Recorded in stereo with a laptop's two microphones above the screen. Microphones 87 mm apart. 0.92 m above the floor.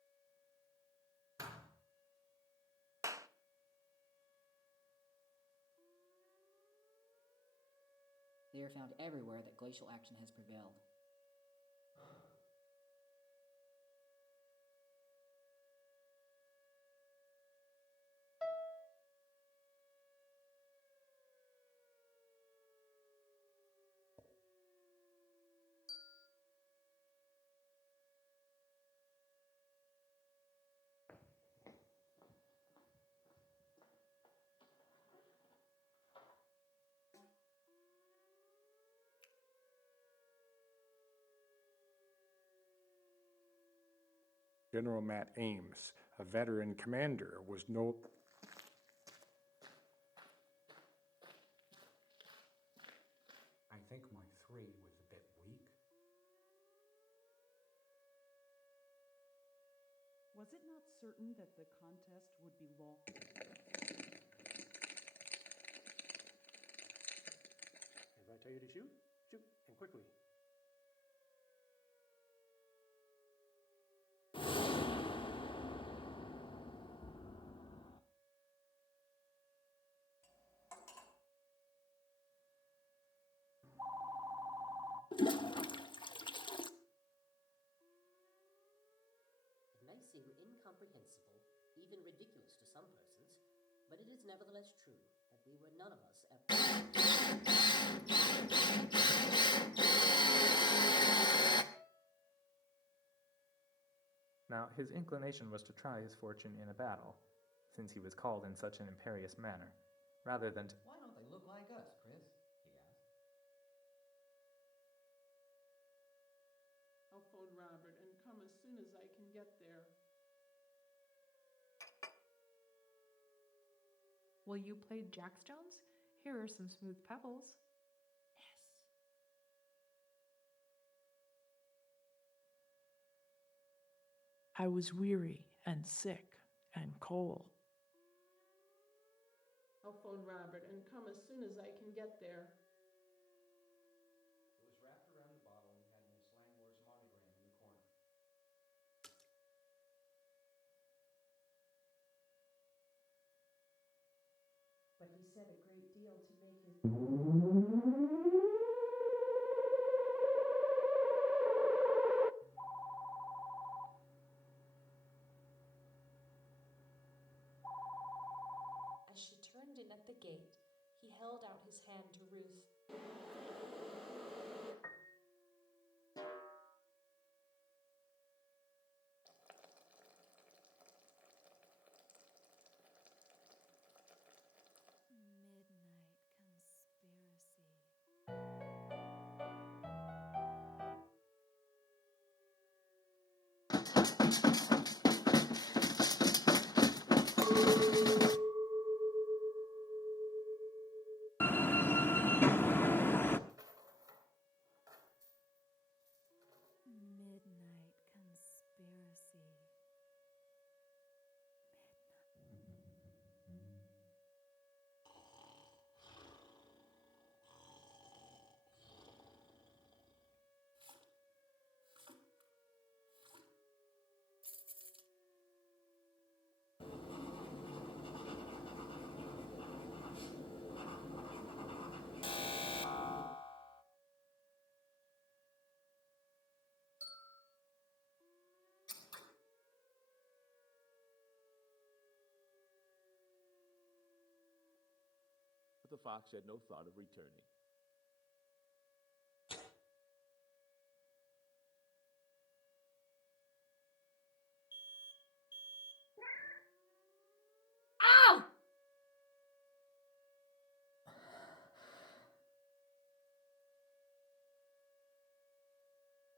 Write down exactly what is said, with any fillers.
They are found everywhere that glacial action has prevailed. General Matt Ames, a veteran commander, was no I think my three was a bit weak. Was it not certain that the contest would be long? If I tell you to shoot, shoot, and quickly. It may seem incomprehensible, even ridiculous to some persons, but it is nevertheless true that we were none of us ever... Now, his inclination was to try his fortune in a battle, since he was called in such an imperious manner, rather than to... Why don't they look like us, Chris? He asked. I'll phone Robert and come as soon as I can get there. Will you play jackstones? Here are some smooth pebbles. Yes. I was weary and sick and cold. I'll phone Robert and come as soon as I can get there. It was wrapped around the bottle and had Miss Langmore's monogram in the corner. But he said a great deal to make his... As she turned in at the gate, he held out his hand to Ruth. Midnight conspiracy. Midnight conspiracy. But the fox had no thought of returning. Ow!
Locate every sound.
1.4 s a thud: 40° right (ahead or behind), 5 m
3.0 s a clap: 35° right (ahead or behind), 0.6 m
8.5 s a man speaking: 70° right (ahead or behind), 1.5 m
11.9 s breathing: 65° left (ahead or behind), 5 m
18.4 s a piano: centre (ahead or behind), 2.5 m
24.2 s a drawer: 20° right (ahead or behind), 1.3 m
25.9 s a bell: 40° left (ahead or behind), 1.8 m
31.1 s footsteps: 15° left (ahead or behind), 1.0 m; by 36.4 s 70° left (ahead or behind), 5.5 m
37.1 s a snare drum: 35° left (ahead or behind), 7 m
39.2 s a finger snap: 75° left (ahead or behind), 1.7 m
44.7 s a man speaking: 25° right (ahead or behind), 0.5 m
48.0 s footsteps: 30° right (ahead or behind), 2 m; by 53.5 s 55° right (ahead or behind), 6 m
53.7 s a man speaking: 35° right (ahead or behind), 3 m
60.3 s a woman speaking: 10° left (ahead or behind), 1.2 m
63.1 s crushing: 20° left (ahead or behind), 1.0 m
68.2 s a man speaking: 40° left (ahead or behind), 1.8 m
74.3 s a whoosh: 70° left (ahead or behind), 0.8 m
80.2 s cutlery clinking: 30° left (ahead or behind), 4 m
83.6 s a phone ringing: 30° right (ahead or behind), 0.8 m
85.1 s a toilet flushing: 65° left (ahead or behind), 0.9 m
89.7 s a man speaking: 50° right (ahead or behind), 2.5 m
96.5 s a drill: 60° left (ahead or behind), 1.1 m
101.7 s a piano: 35° left (ahead or behind), 4 m
104.5 s a man speaking: 45° right (ahead or behind), 1.0 m
110.8 s a man speaking: 60° left (ahead or behind), 3.5 m
117.1 s a woman speaking: 5° left (ahead or behind), 2.5 m
121.8 s a clink: 35° left (ahead or behind), 0.9 m
124.5 s a woman speaking: 15° right (ahead or behind), 1.1 m
128.3 s whispering: 5° right (ahead or behind), 2.5 m
134.6 s a woman speaking: 10° left (ahead or behind), 0.6 m
139.8 s a woman speaking: 10° right (ahead or behind), 3 m
144.6 s a man speaking: 80° left, 4.5 m
149.0 s a splash: 5° left (ahead or behind), 2 m
155.0 s a woman speaking: 45° left (ahead or behind), 4 m
156.8 s a whoosh: 10° right (ahead or behind), 0.9 m
162.4 s a phone ringing: 25° left (ahead or behind), 1.7 m
169.1 s a woman speaking: 60° right (ahead or behind), 2.5 m
172.9 s boiling: centre (ahead or behind), 7.5 m
174.8 s a piano: 35° left (ahead or behind), 2.5 m
176.2 s a snare drum: 45° left (ahead or behind), 8.5 m
179.2 s boiling: 15° right (ahead or behind), 3.5 m
185.1 s whispering: centre (ahead or behind), 0.9 m
188.3 s a piano: 5° left (ahead or behind), 2.5 m
193.7 s dishes clattering: 45° left (ahead or behind), 0.6 m
197.4 s a clink: 35° right (ahead or behind), 0.6 m
201.4 s a door slam: 25° left (ahead or behind), 1.3 m
203.5 s a rattle: 40° right (ahead or behind), 3.5 m
206.8 s whispering: 20° left (ahead or behind), 0.6 m
212.3 s laughter: 50° left (ahead or behind), 4.5 m
215.1 s snoring: 55° left (ahead or behind), 2.5 m
220.8 s a splash: 70° right (ahead or behind), 3.5 m
224.4 s keys jangling: 80° right, 0.7 m
226.8 s writing: 85° left, 4.5 m
232.2 s an alarm: 75° left (ahead or behind), 1.0 m
237.0 s a bell: 20° left (ahead or behind), 2.5 m
238.9 s scissors: 55° left (ahead or behind), 4 m
245.8 s a man speaking: 60° right (ahead or behind), 0.6 m
249.5 s tearing paper: 85° left, 5 m
254.7 s an alarm: 50° left (ahead or behind), 2 m
256.2 s a cat meowing: 45° left (ahead or behind), 1.9 m
258.0 s a shout: 65° left (ahead or behind), 0.6 m
261.1 s breathing: 60° left (ahead or behind), 4 m